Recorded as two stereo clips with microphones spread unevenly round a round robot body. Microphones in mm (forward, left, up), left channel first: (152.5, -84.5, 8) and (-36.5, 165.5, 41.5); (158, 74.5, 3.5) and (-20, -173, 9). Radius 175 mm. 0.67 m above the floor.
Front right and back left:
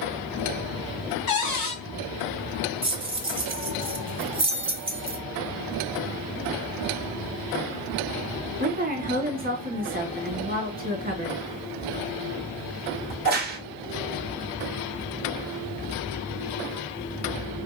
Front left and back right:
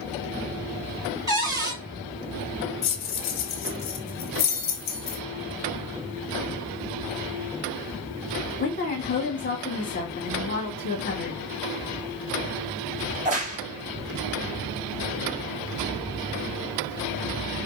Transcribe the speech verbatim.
Wayfinder held himself from the sofa and waddled to a cupboard.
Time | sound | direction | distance
1.3 | a cupboard door | 45° right | 2 m
2.8 | keys jangling | 50° left | 0.9 m
8.6 | a woman speaking | 85° left | 1.2 m
13.1 | a crack | straight behind | 0.6 m